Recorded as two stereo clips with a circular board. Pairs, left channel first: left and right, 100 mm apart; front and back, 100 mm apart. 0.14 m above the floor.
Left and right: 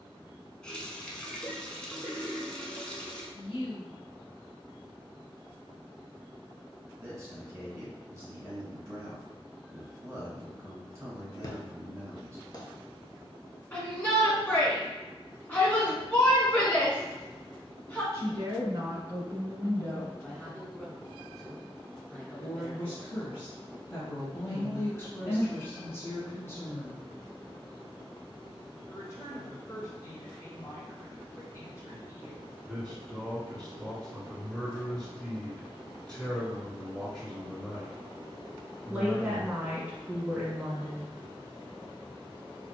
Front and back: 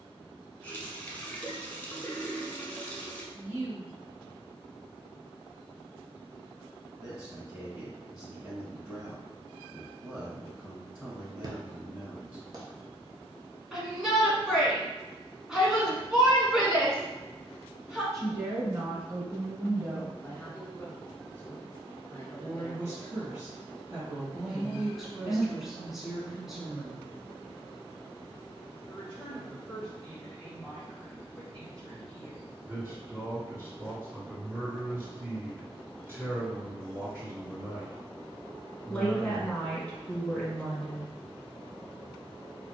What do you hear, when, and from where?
0.6 s a running tap: 30° left, 0.8 m
3.4 s a woman speaking: 105° left, 1.6 m
7.0 s a man speaking: 120° right, 1.7 m
11.4 s an explosion: 140° left, 0.8 m
13.7 s a shout: 110° left, 1.0 m
18.1 s a woman speaking: 135° right, 1.5 m
20.2 s a man speaking: 30° left, 1.0 m
22.4 s a woman speaking: 135° left, 1.4 m
24.5 s a woman speaking: 95° left, 1.1 m
28.9 s a woman speaking: 75° left, 1.6 m
32.6 s a man speaking: 160° left, 1.8 m
38.9 s a woman speaking: 60° right, 1.2 m